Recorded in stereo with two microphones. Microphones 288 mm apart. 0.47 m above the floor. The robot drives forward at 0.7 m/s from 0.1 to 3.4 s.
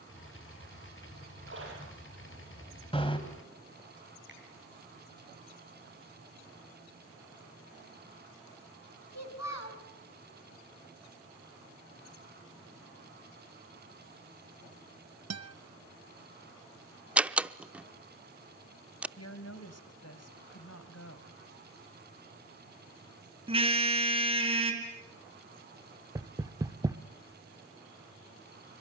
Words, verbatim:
Pierre noticed this, could not go.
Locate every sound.
1.5 s a splash: 45° right (ahead or behind), 6.5 m
2.9 s a bicycle bell: 20° left (ahead or behind), 2 m
4.3 s a finger snap: 45° right (ahead or behind), 8.5 m
9.1 s a child speaking: 75° left (ahead or behind), 4 m
15.3 s a guitar: 65° right (ahead or behind), 0.7 m
17.2 s a door slam: 5° right (ahead or behind), 0.5 m
19.2 s a woman speaking: 65° left (ahead or behind), 2 m
23.5 s a car horn: 20° right (ahead or behind), 3.5 m
26.1 s knocking: 10° right (ahead or behind), 0.7 m